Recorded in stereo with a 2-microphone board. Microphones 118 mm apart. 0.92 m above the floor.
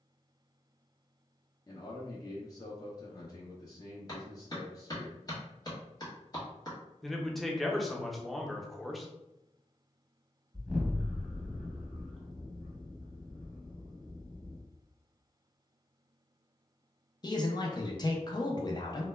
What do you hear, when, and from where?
1.7 s a man speaking: 30° left (ahead or behind), 0.5 m
4.1 s a clap: 30° left (ahead or behind), 1.2 m
7.0 s a man speaking: centre (ahead or behind), 0.5 m
10.5 s an explosion: 5° left (ahead or behind), 0.8 m
17.2 s a man speaking: 35° left (ahead or behind), 0.6 m